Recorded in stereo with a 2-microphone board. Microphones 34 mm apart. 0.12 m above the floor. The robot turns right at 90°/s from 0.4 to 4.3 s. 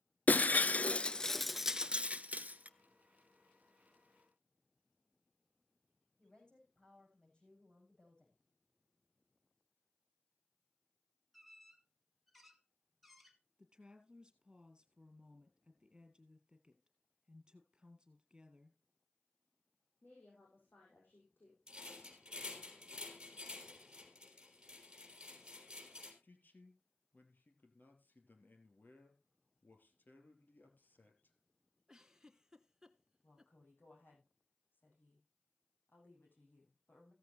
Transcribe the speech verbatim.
He rented power from a Jew who owned the building. The travelers paused for a moment at the edge of the thicket and took counsel together. Maybe you'll help us find our sheep too. Kichi, when he could not see them anywhere, was terribly upset. Well, Cody, go ahead, said he. I'll leave it to you. But remember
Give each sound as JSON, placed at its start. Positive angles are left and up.
{"t": 0.3, "sound": "breaking glass", "azimuth_deg": 85, "distance_m": 0.6}
{"t": 6.2, "sound": "a woman speaking", "side_deg": 30, "distance_m": 7.5}
{"t": 11.3, "sound": "a squeak", "side_deg": 0, "distance_m": 1.5}
{"t": 13.6, "sound": "a woman speaking", "side_deg": -25, "distance_m": 2.0}
{"t": 20.0, "sound": "a woman speaking", "side_deg": 75, "distance_m": 5.5}
{"t": 21.7, "sound": "a rattle", "side_deg": -20, "distance_m": 3.5}
{"t": 26.2, "sound": "a man speaking", "side_deg": 60, "distance_m": 3.0}
{"t": 31.9, "sound": "a giggle", "side_deg": -15, "distance_m": 1.0}
{"t": 33.2, "sound": "a woman speaking", "side_deg": 70, "distance_m": 7.5}